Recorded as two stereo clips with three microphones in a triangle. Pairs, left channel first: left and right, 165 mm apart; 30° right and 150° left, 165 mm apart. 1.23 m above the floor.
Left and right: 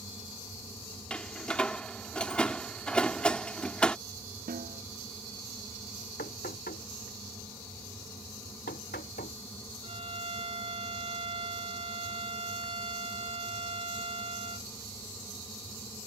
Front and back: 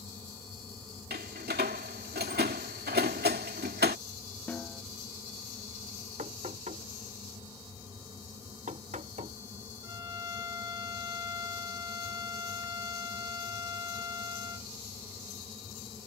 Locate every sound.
1.1 s a door slam: 175° left
4.5 s a snare drum: 110° right
6.2 s knocking: 105° left
9.8 s a violin: 140° right